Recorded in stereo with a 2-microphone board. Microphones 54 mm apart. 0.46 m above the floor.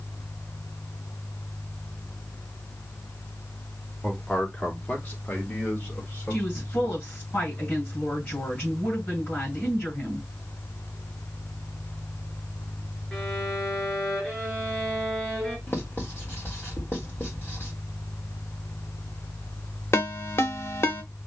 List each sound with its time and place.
4.0 s a man speaking: 10° left (ahead or behind), 1.3 m; by 7.0 s 35° left (ahead or behind), 3 m
6.3 s a woman speaking: 30° left (ahead or behind), 4.5 m
13.1 s a violin: 15° left (ahead or behind), 3 m
15.7 s writing: 45° left (ahead or behind), 2 m
19.9 s a ringtone: 50° left (ahead or behind), 0.8 m